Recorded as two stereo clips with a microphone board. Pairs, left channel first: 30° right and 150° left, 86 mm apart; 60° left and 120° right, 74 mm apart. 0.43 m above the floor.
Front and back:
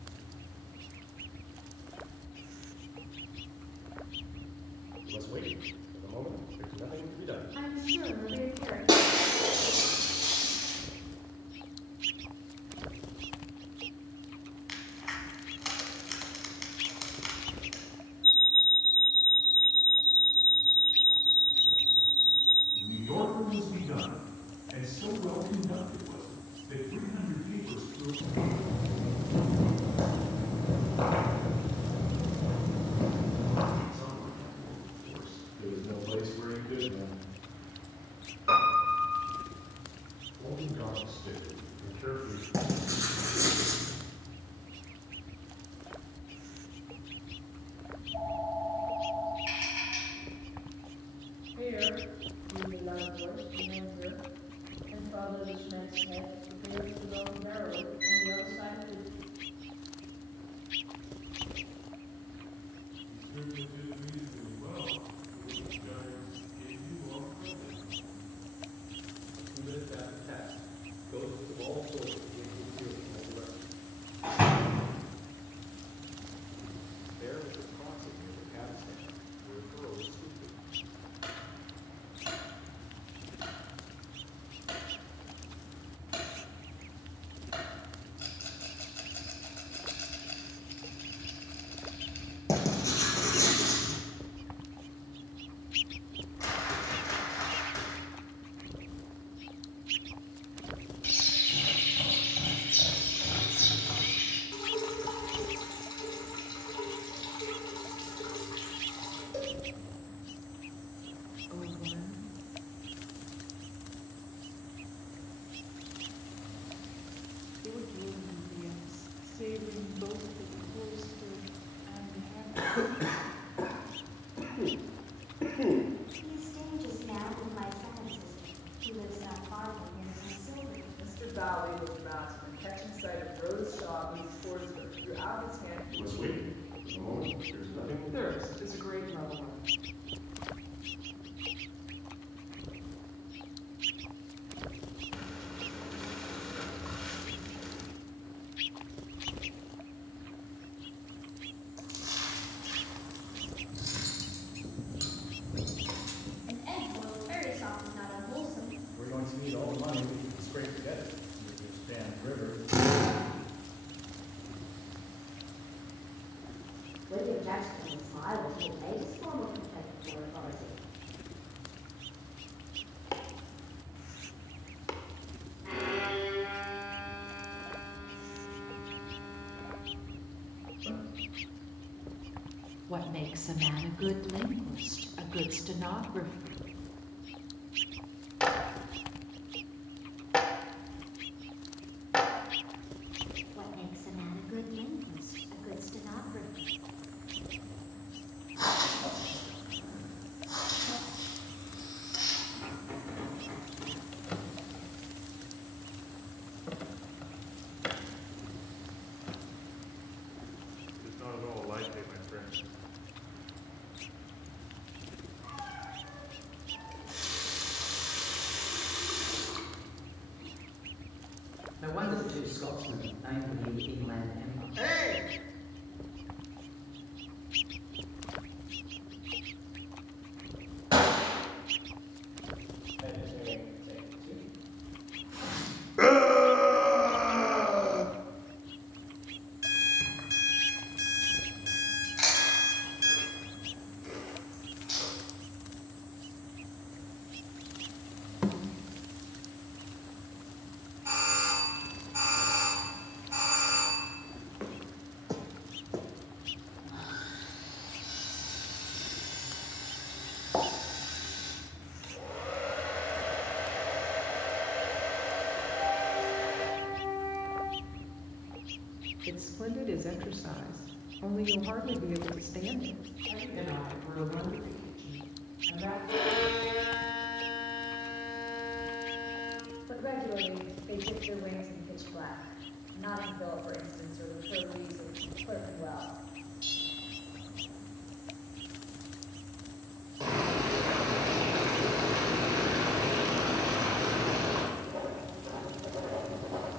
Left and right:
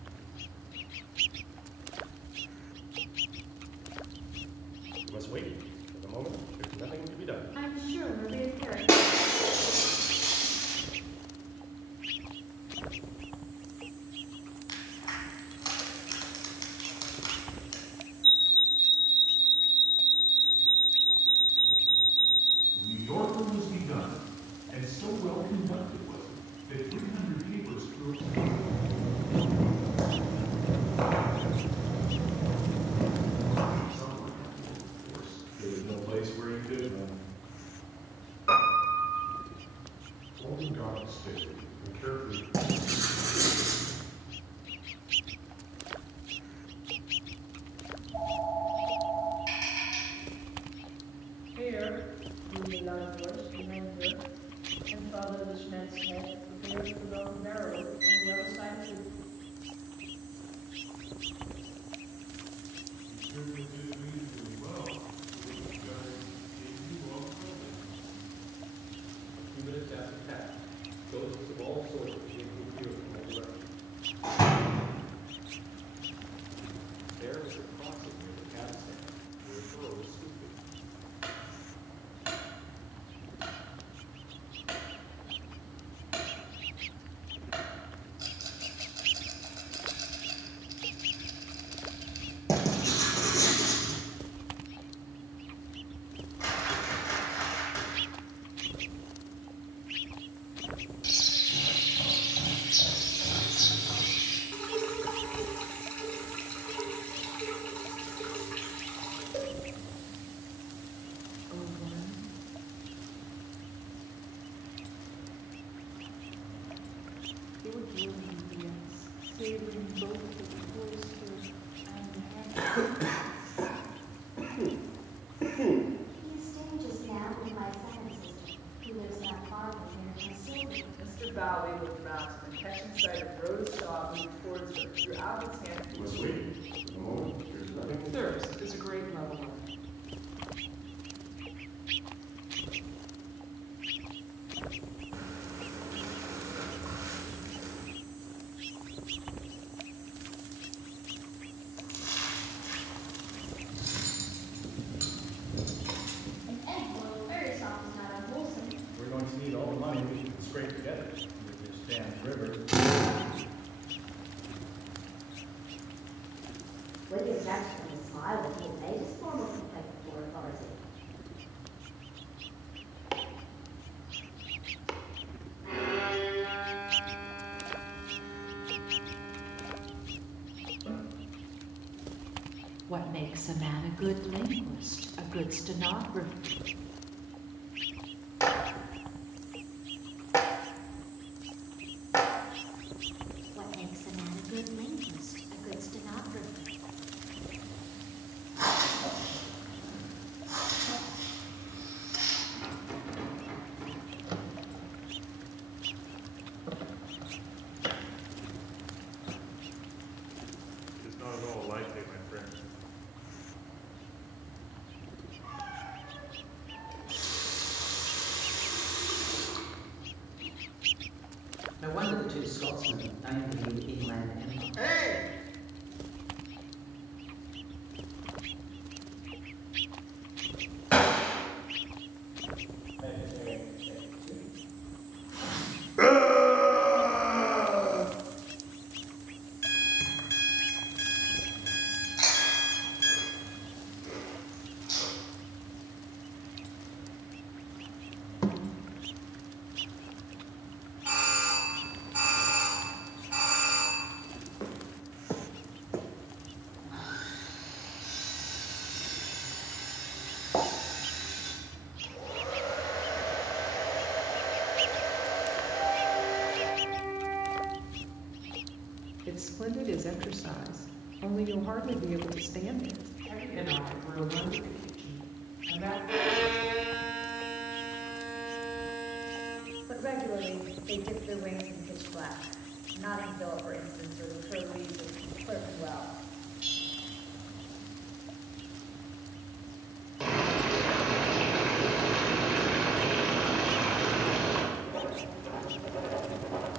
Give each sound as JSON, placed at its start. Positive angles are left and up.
{"t": 5.0, "sound": "a man speaking", "azimuth_deg": 145, "distance_m": 1.2}
{"t": 7.5, "sound": "a woman speaking", "azimuth_deg": 110, "distance_m": 1.3}
{"t": 8.9, "sound": "breaking glass", "azimuth_deg": 115, "distance_m": 3.0}
{"t": 14.7, "sound": "a crack", "azimuth_deg": 60, "distance_m": 1.2}
{"t": 18.2, "sound": "a fire alarm", "azimuth_deg": 150, "distance_m": 4.0}
{"t": 22.7, "sound": "a man speaking", "azimuth_deg": 120, "distance_m": 4.0}
{"t": 28.2, "sound": "boiling", "azimuth_deg": -30, "distance_m": 3.0}
{"t": 33.9, "sound": "a man speaking", "azimuth_deg": 145, "distance_m": 1.7}
{"t": 35.6, "sound": "a man speaking", "azimuth_deg": -35, "distance_m": 2.5}
{"t": 38.5, "sound": "a piano", "azimuth_deg": 105, "distance_m": 3.5}
{"t": 40.4, "sound": "a man speaking", "azimuth_deg": 120, "distance_m": 3.5}
{"t": 42.5, "sound": "writing", "azimuth_deg": -160, "distance_m": 1.4}
{"t": 48.0, "sound": "a phone ringing", "azimuth_deg": 180, "distance_m": 1.0}
{"t": 49.5, "sound": "tapping", "azimuth_deg": 90, "distance_m": 3.5}
{"t": 51.6, "sound": "a woman speaking", "azimuth_deg": 145, "distance_m": 2.5}
{"t": 58.0, "sound": "a violin", "azimuth_deg": -95, "distance_m": 1.9}
{"t": 63.1, "sound": "a man speaking", "azimuth_deg": 125, "distance_m": 4.0}
{"t": 69.4, "sound": "a man speaking", "azimuth_deg": 120, "distance_m": 1.4}
{"t": 74.2, "sound": "a door slam", "azimuth_deg": 80, "distance_m": 1.9}
{"t": 77.2, "sound": "a man speaking", "azimuth_deg": -80, "distance_m": 0.9}
{"t": 81.2, "sound": "a clunk", "azimuth_deg": 170, "distance_m": 2.0}
{"t": 88.2, "sound": "a rattle", "azimuth_deg": -90, "distance_m": 0.8}
{"t": 92.5, "sound": "writing", "azimuth_deg": 20, "distance_m": 2.0}
{"t": 96.4, "sound": "a whoosh", "azimuth_deg": 15, "distance_m": 2.5}
{"t": 101.0, "sound": "a bird", "azimuth_deg": 35, "distance_m": 0.8}
{"t": 104.5, "sound": "dripping", "azimuth_deg": -10, "distance_m": 0.8}
{"t": 109.3, "sound": "a cowbell", "azimuth_deg": 115, "distance_m": 1.2}
{"t": 111.5, "sound": "a woman speaking", "azimuth_deg": -95, "distance_m": 0.9}
{"t": 117.6, "sound": "a woman speaking", "azimuth_deg": -110, "distance_m": 0.7}
{"t": 122.5, "sound": "a cough", "azimuth_deg": 15, "distance_m": 0.8}
{"t": 126.2, "sound": "a woman speaking", "azimuth_deg": -120, "distance_m": 2.5}
{"t": 131.0, "sound": "a woman speaking", "azimuth_deg": -5, "distance_m": 1.5}
{"t": 135.9, "sound": "a man speaking", "azimuth_deg": 75, "distance_m": 3.5}
{"t": 138.1, "sound": "a woman speaking", "azimuth_deg": -20, "distance_m": 1.4}
{"t": 145.1, "sound": "breathing", "azimuth_deg": -110, "distance_m": 0.8}
{"t": 151.8, "sound": "a splash", "azimuth_deg": 110, "distance_m": 0.8}
{"t": 153.7, "sound": "cutlery clinking", "azimuth_deg": -170, "distance_m": 1.0}
{"t": 156.5, "sound": "a woman speaking", "azimuth_deg": 55, "distance_m": 3.0}
{"t": 159.0, "sound": "a man speaking", "azimuth_deg": 0, "distance_m": 1.6}
{"t": 162.7, "sound": "a drill", "azimuth_deg": 160, "distance_m": 0.8}
{"t": 167.1, "sound": "a woman speaking", "azimuth_deg": 105, "distance_m": 3.5}
{"t": 173.1, "sound": "chopping", "azimuth_deg": -35, "distance_m": 0.5}
{"t": 175.6, "sound": "a violin", "azimuth_deg": 65, "distance_m": 4.0}
{"t": 180.9, "sound": "a snare drum", "azimuth_deg": 80, "distance_m": 1.4}
{"t": 182.9, "sound": "a woman speaking", "azimuth_deg": -155, "distance_m": 0.7}
{"t": 188.4, "sound": "a clap", "azimuth_deg": 45, "distance_m": 0.7}
{"t": 193.6, "sound": "a woman speaking", "azimuth_deg": -20, "distance_m": 1.0}
{"t": 198.6, "sound": "breathing", "azimuth_deg": -70, "distance_m": 1.4}
{"t": 202.5, "sound": "a rattle", "azimuth_deg": -175, "distance_m": 1.4}
{"t": 204.1, "sound": "a drawer", "azimuth_deg": -105, "distance_m": 0.5}
{"t": 211.0, "sound": "a man speaking", "azimuth_deg": 135, "distance_m": 1.0}
{"t": 215.4, "sound": "a squeak", "azimuth_deg": 115, "distance_m": 3.5}
{"t": 216.9, "sound": "a running tap", "azimuth_deg": 65, "distance_m": 1.0}
{"t": 221.8, "sound": "a man speaking", "azimuth_deg": 125, "distance_m": 1.4}
{"t": 224.8, "sound": "a shout", "azimuth_deg": 95, "distance_m": 1.1}
{"t": 230.9, "sound": "a gunshot", "azimuth_deg": 130, "distance_m": 0.8}
{"t": 233.0, "sound": "tearing paper", "azimuth_deg": 95, "distance_m": 3.5}
{"t": 236.0, "sound": "a shout", "azimuth_deg": 30, "distance_m": 0.8}
{"t": 239.6, "sound": "an alarm clock", "azimuth_deg": 110, "distance_m": 0.9}
{"t": 242.2, "sound": "chewing", "azimuth_deg": 60, "distance_m": 2.5}
{"t": 248.4, "sound": "a thud", "azimuth_deg": 70, "distance_m": 0.5}
{"t": 251.1, "sound": "a doorbell", "azimuth_deg": -175, "distance_m": 2.0}
{"t": 254.6, "sound": "footsteps", "azimuth_deg": 75, "distance_m": 1.6}
{"t": 256.8, "sound": "sawing", "azimuth_deg": -25, "distance_m": 2.0}
{"t": 260.5, "sound": "a pop", "azimuth_deg": 70, "distance_m": 0.7}
{"t": 262.0, "sound": "a hair dryer", "azimuth_deg": 40, "distance_m": 1.1}
{"t": 265.7, "sound": "a flute", "azimuth_deg": 175, "distance_m": 2.0}
{"t": 269.3, "sound": "a woman speaking", "azimuth_deg": 180, "distance_m": 0.7}
{"t": 273.2, "sound": "a woman speaking", "azimuth_deg": 165, "distance_m": 2.5}
{"t": 276.1, "sound": "a violin", "azimuth_deg": -45, "distance_m": 0.7}
{"t": 279.9, "sound": "a woman speaking", "azimuth_deg": -45, "distance_m": 1.3}
{"t": 286.6, "sound": "a bell", "azimuth_deg": 165, "distance_m": 1.1}
{"t": 290.2, "sound": "boiling", "azimuth_deg": 160, "distance_m": 1.6}
{"t": 294.7, "sound": "writing", "azimuth_deg": 125, "distance_m": 2.0}